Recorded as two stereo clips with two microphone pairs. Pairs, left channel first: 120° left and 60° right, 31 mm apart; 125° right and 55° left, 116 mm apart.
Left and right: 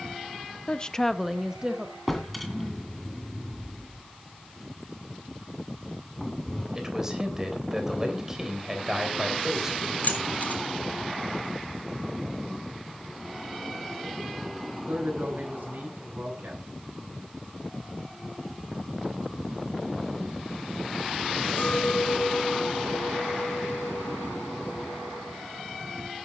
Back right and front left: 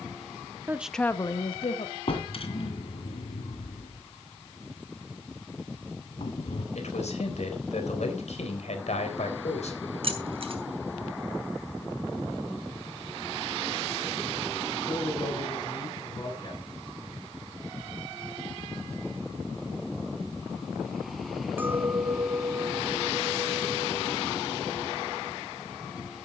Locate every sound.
0.7 s a woman speaking: 110° left, 0.8 m; by 2.0 s 125° right, 1.5 m
2.1 s a drawer: 160° right, 2.5 m
6.8 s a man speaking: 140° right, 3.5 m
10.0 s keys jangling: 90° left, 3 m
14.7 s a man speaking: 75° right, 5.5 m
21.6 s a clink: 125° left, 0.9 m